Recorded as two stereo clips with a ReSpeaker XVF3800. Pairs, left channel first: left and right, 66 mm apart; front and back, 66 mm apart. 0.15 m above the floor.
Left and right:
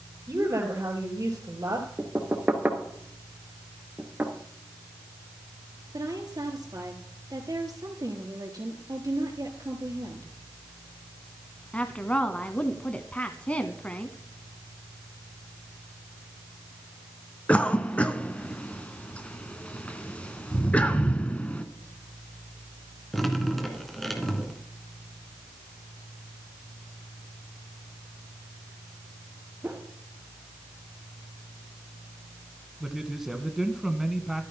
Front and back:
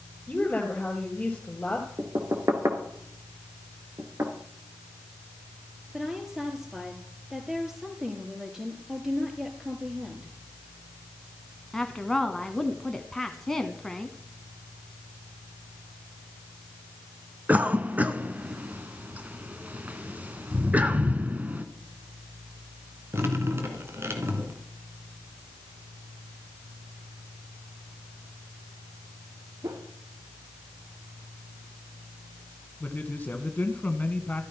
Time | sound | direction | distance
0.3 | a woman speaking | 65° right | 3.5 m
2.0 | knocking | 150° right | 2.5 m
5.9 | a woman speaking | 100° right | 3.5 m
11.7 | a woman speaking | 70° left | 1.1 m
17.5 | a cough | 140° left | 1.3 m
23.1 | dripping | 175° left | 2 m
29.6 | a whoosh | 155° right | 3 m
32.8 | a man speaking | 10° right | 1.5 m